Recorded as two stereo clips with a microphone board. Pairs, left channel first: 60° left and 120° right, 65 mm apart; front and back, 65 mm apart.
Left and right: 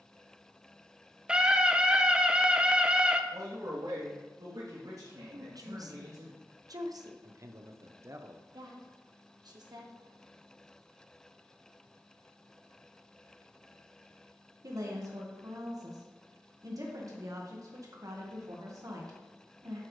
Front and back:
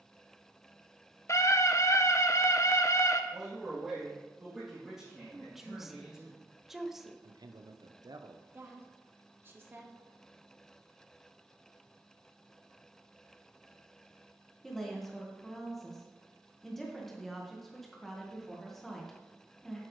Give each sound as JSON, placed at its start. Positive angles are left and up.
{"t": 1.3, "sound": "a scream", "azimuth_deg": -45, "distance_m": 0.9}
{"t": 3.3, "sound": "a man speaking", "azimuth_deg": -95, "distance_m": 3.0}
{"t": 5.3, "sound": "a woman speaking", "azimuth_deg": -95, "distance_m": 0.9}
{"t": 7.2, "sound": "a man speaking", "azimuth_deg": -165, "distance_m": 0.6}
{"t": 8.5, "sound": "a woman speaking", "azimuth_deg": -125, "distance_m": 1.4}
{"t": 14.6, "sound": "a woman speaking", "azimuth_deg": -85, "distance_m": 1.6}